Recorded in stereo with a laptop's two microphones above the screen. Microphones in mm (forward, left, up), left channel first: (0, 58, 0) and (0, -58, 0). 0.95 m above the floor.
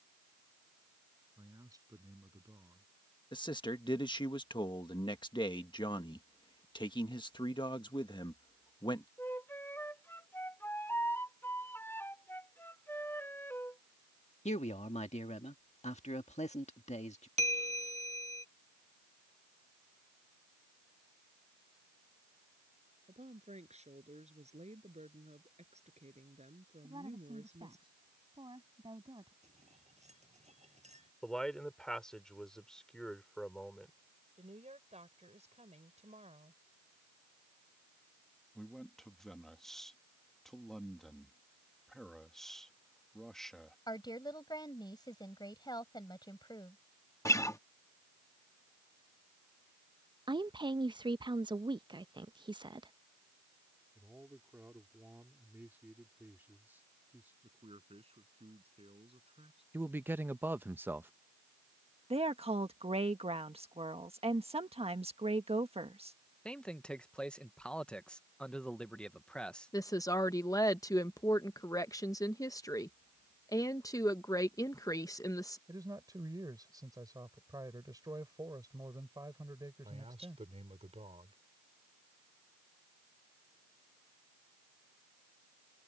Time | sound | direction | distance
1.4 | a man speaking | 30° right (ahead or behind) | ?
3.3 | a man speaking | 40° left (ahead or behind) | ?
9.2 | a flute | 20° left (ahead or behind) | ?
14.4 | a man speaking | 75° left (ahead or behind) | ?
17.4 | a bell | 75° right (ahead or behind) | ?
23.1 | a woman speaking | 70° right (ahead or behind) | ?
26.8 | a woman speaking | 45° right (ahead or behind) | ?
29.4 | cutlery clinking | 75° right (ahead or behind) | ?
31.2 | a man speaking | 5° left (ahead or behind) | ?
34.4 | a woman speaking | 75° right (ahead or behind) | ?
38.5 | a man speaking | 5° left (ahead or behind) | ?
43.9 | a woman speaking | 35° left (ahead or behind) | ?
47.2 | a guitar | 25° left (ahead or behind) | ?
50.3 | a woman speaking | 40° right (ahead or behind) | ?
54.0 | a man speaking | 20° right (ahead or behind) | ?
57.4 | a man speaking | 55° right (ahead or behind) | ?
59.7 | a man speaking | 20° right (ahead or behind) | ?
62.1 | a woman speaking | 60° right (ahead or behind) | ?
66.5 | a man speaking | 10° left (ahead or behind) | ?
69.7 | a woman speaking | 30° left (ahead or behind) | ?
75.7 | a man speaking | 35° right (ahead or behind) | ?
79.8 | a man speaking | 65° right (ahead or behind) | ?